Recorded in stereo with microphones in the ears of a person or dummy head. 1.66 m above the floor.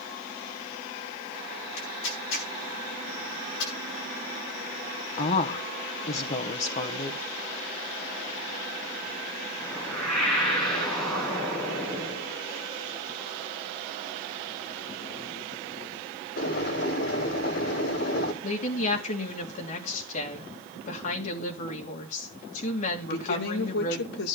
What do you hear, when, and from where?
1.8 s tearing paper: 60° left (ahead or behind), 8 m
5.2 s a woman speaking: 40° left (ahead or behind), 1.2 m
9.6 s a whoosh: 5° left (ahead or behind), 8 m
16.4 s boiling: 55° left (ahead or behind), 8.5 m
18.4 s a woman speaking: 50° left (ahead or behind), 2.5 m
23.0 s a woman speaking: 80° left, 2.5 m